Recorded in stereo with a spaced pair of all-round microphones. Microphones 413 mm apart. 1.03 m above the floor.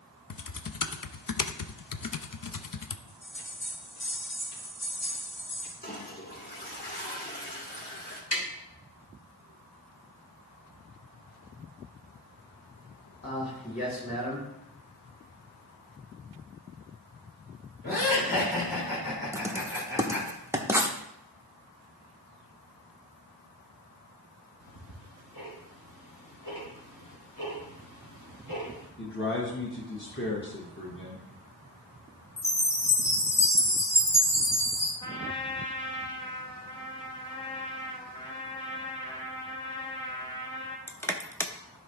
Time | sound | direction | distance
0.3 | typing on a keyboard | 55° left (ahead or behind) | 0.5 m
3.1 | a bell | 50° left (ahead or behind) | 3 m
5.8 | a toilet flushing | 25° left (ahead or behind) | 2.5 m
8.3 | tapping | 80° left | 2 m
13.2 | a man speaking | 20° left (ahead or behind) | 4 m
17.8 | laughter | 25° left (ahead or behind) | 4 m
19.3 | writing | 5° right (ahead or behind) | 0.8 m
24.6 | ticking | 55° left (ahead or behind) | 3.5 m
29.0 | a man speaking | 30° left (ahead or behind) | 1.4 m
32.4 | a chime | 5° left (ahead or behind) | 1.3 m
35.0 | a trumpet | 10° left (ahead or behind) | 1.2 m
40.9 | crushing | 5° left (ahead or behind) | 0.6 m